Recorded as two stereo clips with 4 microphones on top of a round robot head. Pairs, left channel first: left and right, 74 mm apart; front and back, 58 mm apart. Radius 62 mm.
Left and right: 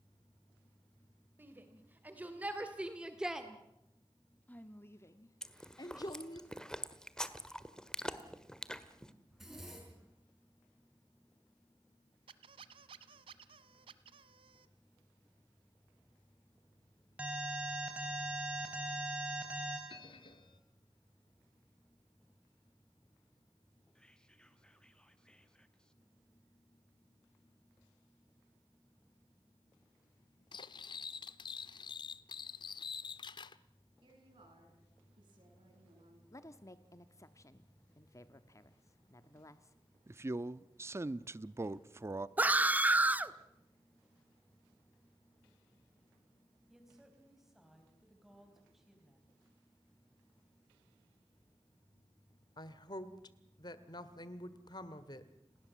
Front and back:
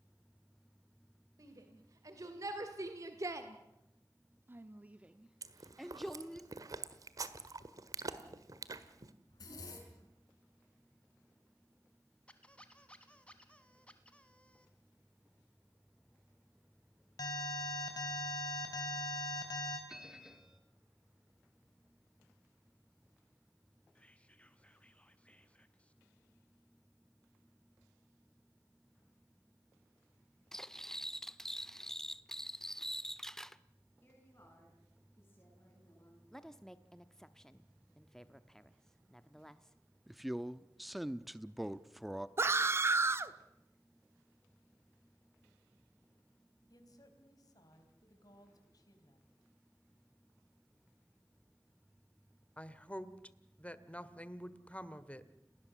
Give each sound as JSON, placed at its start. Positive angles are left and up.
{"t": 1.4, "sound": "a shout", "azimuth_deg": -150, "distance_m": 3.0}
{"t": 5.4, "sound": "chewing", "azimuth_deg": 170, "distance_m": 1.7}
{"t": 9.3, "sound": "a zipper", "azimuth_deg": 0, "distance_m": 6.5}
{"t": 12.3, "sound": "a squeak", "azimuth_deg": -80, "distance_m": 1.0}
{"t": 17.2, "sound": "an alarm", "azimuth_deg": -15, "distance_m": 4.0}
{"t": 19.9, "sound": "a bell", "azimuth_deg": 100, "distance_m": 2.5}
{"t": 23.9, "sound": "whispering", "azimuth_deg": 30, "distance_m": 1.3}
{"t": 30.5, "sound": "cutlery clinking", "azimuth_deg": 80, "distance_m": 0.8}
{"t": 34.0, "sound": "a woman speaking", "azimuth_deg": -65, "distance_m": 7.0}
{"t": 36.3, "sound": "a woman speaking", "azimuth_deg": 80, "distance_m": 1.0}
{"t": 40.1, "sound": "a man speaking", "azimuth_deg": -95, "distance_m": 0.8}
{"t": 42.4, "sound": "a scream", "azimuth_deg": -150, "distance_m": 1.4}
{"t": 46.7, "sound": "a woman speaking", "azimuth_deg": -5, "distance_m": 4.5}
{"t": 52.6, "sound": "a woman speaking", "azimuth_deg": 65, "distance_m": 1.8}